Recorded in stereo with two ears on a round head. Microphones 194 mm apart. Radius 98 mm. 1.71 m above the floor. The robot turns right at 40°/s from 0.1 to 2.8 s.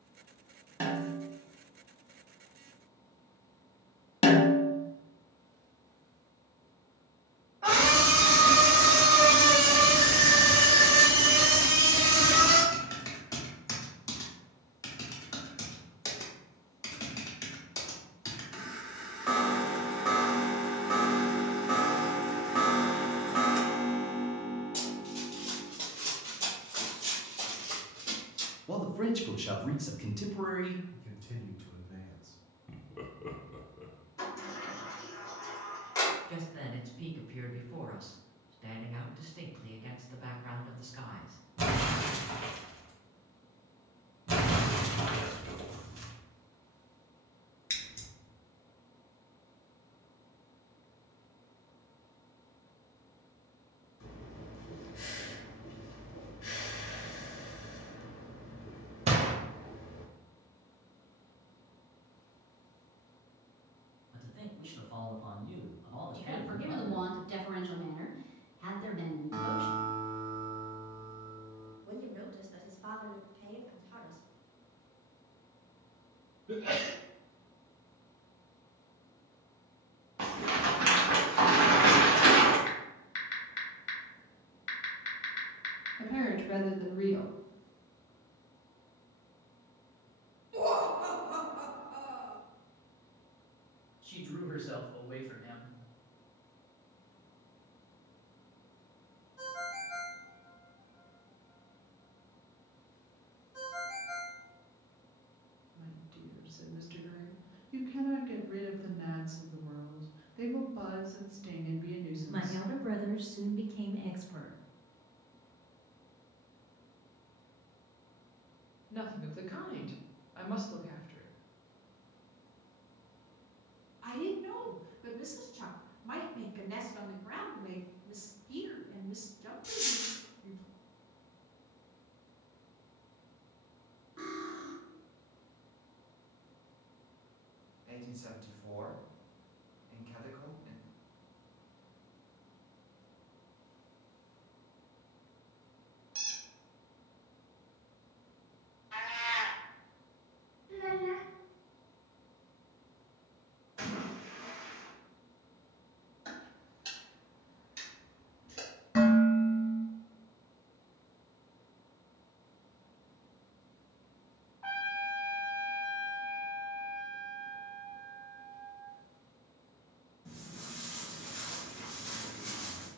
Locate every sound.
0.8 s a snare drum: 10° right (ahead or behind), 0.7 m; by 1.3 s centre (ahead or behind), 0.7 m
4.2 s a snare drum: 30° left (ahead or behind), 0.6 m
7.6 s a scream: 20° right (ahead or behind), 1.0 m
12.7 s typing on a keyboard: 15° left (ahead or behind), 0.8 m
18.5 s a chime: 5° right (ahead or behind), 0.6 m
24.7 s running footsteps: 10° left (ahead or behind), 1.8 m; by 28.5 s 45° right (ahead or behind), 2.5 m
28.7 s a man speaking: centre (ahead or behind), 0.6 m
30.9 s a man speaking: 75° right (ahead or behind), 1.9 m
32.7 s laughter: 5° left (ahead or behind), 0.6 m
34.2 s a sliding door: 15° left (ahead or behind), 0.9 m
36.3 s a man speaking: 75° right (ahead or behind), 2.0 m
41.6 s an explosion: 70° right (ahead or behind), 1.3 m
47.7 s scissors: 10° left (ahead or behind), 0.7 m
54.0 s breathing: 70° left (ahead or behind), 0.8 m
59.1 s a gunshot: 30° right (ahead or behind), 0.7 m
64.1 s a man speaking: 65° right (ahead or behind), 1.8 m
66.1 s a woman speaking: 75° right (ahead or behind), 1.8 m
69.3 s a guitar: 15° right (ahead or behind), 0.8 m
71.8 s a woman speaking: 60° right (ahead or behind), 1.2 m
76.5 s a sneeze: 75° right (ahead or behind), 1.5 m
80.2 s a rattle: 80° right, 1.3 m
82.7 s typing on a keyboard: 60° left (ahead or behind), 0.9 m
86.0 s a woman speaking: 25° left (ahead or behind), 1.1 m
90.5 s laughter: 45° right (ahead or behind), 1.0 m
94.0 s a man speaking: 10° left (ahead or behind), 1.2 m
99.4 s a ringtone: 5° right (ahead or behind), 1.3 m
105.8 s a woman speaking: 45° right (ahead or behind), 1.0 m
112.3 s a woman speaking: 50° right (ahead or behind), 1.0 m
118.9 s a woman speaking: 5° left (ahead or behind), 0.9 m
124.0 s a woman speaking: 80° right, 1.9 m
129.6 s a dropped coin: 35° left (ahead or behind), 1.3 m
134.2 s cutlery clinking: 20° right (ahead or behind), 1.4 m
137.8 s a man speaking: 70° right (ahead or behind), 1.4 m
146.2 s a squeak: 25° right (ahead or behind), 0.6 m
148.9 s a cat meowing: 5° left (ahead or behind), 1.3 m
150.7 s a child speaking: 55° right (ahead or behind), 1.6 m
153.8 s a splash: 60° right (ahead or behind), 1.8 m
156.2 s footsteps: 15° right (ahead or behind), 2.0 m; by 158.7 s 35° right (ahead or behind), 2.0 m
158.9 s dishes clattering: 45° left (ahead or behind), 1.4 m
164.6 s a trumpet: 10° left (ahead or behind), 0.8 m
170.2 s footsteps: 5° left (ahead or behind), 1.8 m